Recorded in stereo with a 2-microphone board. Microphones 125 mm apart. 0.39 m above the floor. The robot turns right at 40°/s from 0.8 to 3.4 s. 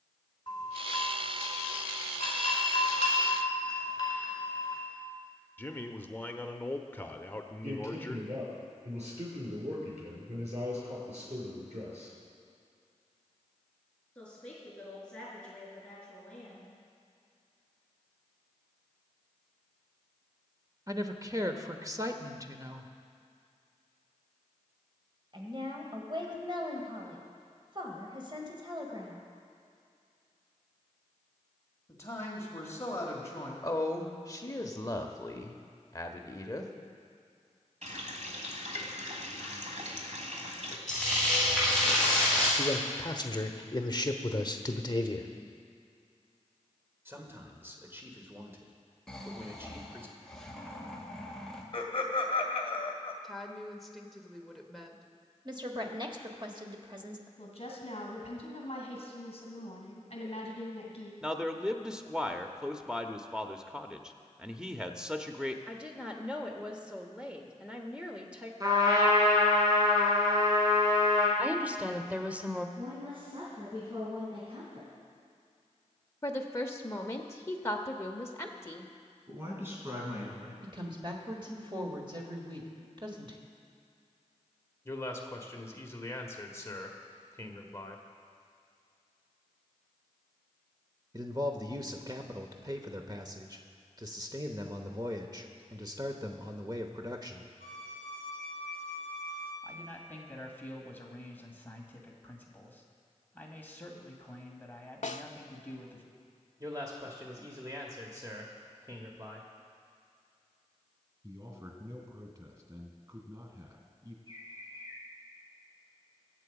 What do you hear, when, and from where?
0.5 s a doorbell: 45° left, 4.5 m; by 4.8 s 150° left, 4.5 m
5.6 s a man speaking: 15° left (ahead or behind), 0.8 m
7.6 s a man speaking: 65° right (ahead or behind), 6 m
14.2 s a woman speaking: 10° left (ahead or behind), 5.5 m
20.9 s a woman speaking: 30° right (ahead or behind), 0.9 m
25.3 s a woman speaking: 40° right (ahead or behind), 1.9 m
31.9 s a man speaking: 20° left (ahead or behind), 1.9 m
33.6 s a woman speaking: 25° left (ahead or behind), 1.0 m
37.8 s a running tap: 70° right (ahead or behind), 1.6 m
40.9 s frying: 5° left (ahead or behind), 6 m
42.6 s a man speaking: 35° left (ahead or behind), 1.0 m
47.0 s a man speaking: 20° right (ahead or behind), 1.6 m
49.1 s snoring: 5° left (ahead or behind), 1.8 m
51.7 s laughter: 40° left (ahead or behind), 1.9 m
53.2 s a woman speaking: centre (ahead or behind), 1.3 m
55.5 s a woman speaking: 40° right (ahead or behind), 1.3 m
57.4 s a woman speaking: 50° left (ahead or behind), 2 m
61.2 s a man speaking: 5° right (ahead or behind), 0.8 m
65.7 s a woman speaking: 10° right (ahead or behind), 1.3 m
68.6 s a trumpet: 30° right (ahead or behind), 3 m
71.4 s a woman speaking: 10° right (ahead or behind), 1.1 m
72.8 s a woman speaking: 45° right (ahead or behind), 3 m
76.2 s a woman speaking: 20° left (ahead or behind), 0.8 m
79.3 s a man speaking: 20° right (ahead or behind), 4 m
80.6 s a woman speaking: 40° right (ahead or behind), 1.5 m
84.8 s a man speaking: 20° left (ahead or behind), 1.4 m
91.1 s a man speaking: 30° right (ahead or behind), 0.9 m
97.6 s a violin: 65° right (ahead or behind), 3.5 m
99.6 s a man speaking: 15° left (ahead or behind), 2.0 m
105.0 s a snare drum: 75° left (ahead or behind), 0.7 m
106.6 s a man speaking: 30° right (ahead or behind), 1.2 m
111.2 s a man speaking: 30° right (ahead or behind), 2.5 m
114.3 s a bird: 35° right (ahead or behind), 6 m